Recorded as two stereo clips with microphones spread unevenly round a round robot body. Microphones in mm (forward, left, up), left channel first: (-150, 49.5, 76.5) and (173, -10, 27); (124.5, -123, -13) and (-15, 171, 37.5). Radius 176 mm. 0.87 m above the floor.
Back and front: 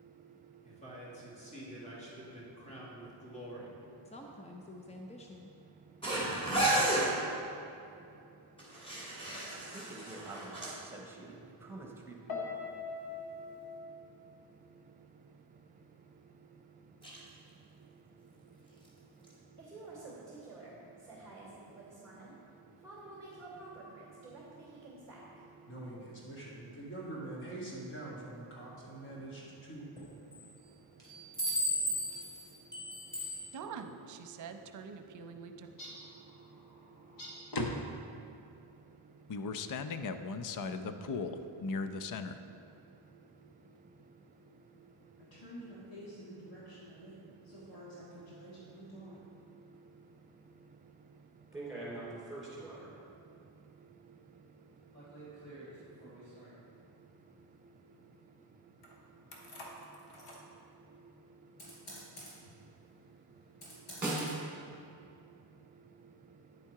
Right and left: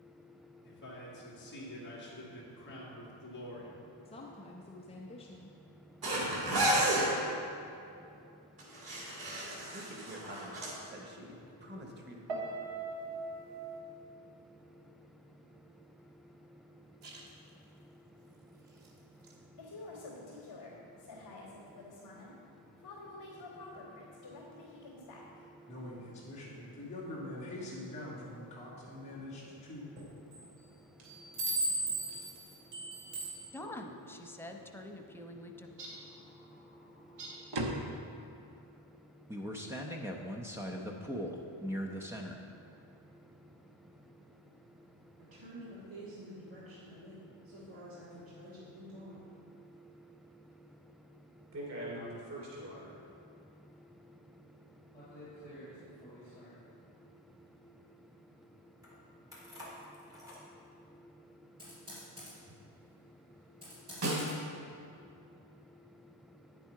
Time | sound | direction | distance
0.6 | a man speaking | 115° right | 2 m
4.0 | a woman speaking | 115° right | 0.5 m
6.0 | a zipper | 95° left | 2.5 m
9.7 | a man speaking | 60° left | 1.3 m
12.3 | a piano | 135° left | 1.3 m
17.0 | a splash | 90° left | 1.6 m
19.6 | a woman speaking | 110° right | 2 m
25.7 | a man speaking | 135° right | 2 m
30.0 | a chime | 90° left | 3.5 m
33.5 | a woman speaking | 15° left | 0.7 m
35.8 | a bird | 140° left | 1.9 m
37.5 | a door slam | 145° left | 0.9 m
39.3 | a man speaking | 155° right | 0.5 m
45.2 | a woman speaking | 150° left | 1.7 m
51.5 | a man speaking | 75° left | 4 m
54.9 | a man speaking | 145° right | 3 m
58.8 | keys jangling | 165° right | 1.5 m
61.6 | typing on a keyboard | 170° right | 3.5 m
64.0 | a snare drum | 75° left | 2.5 m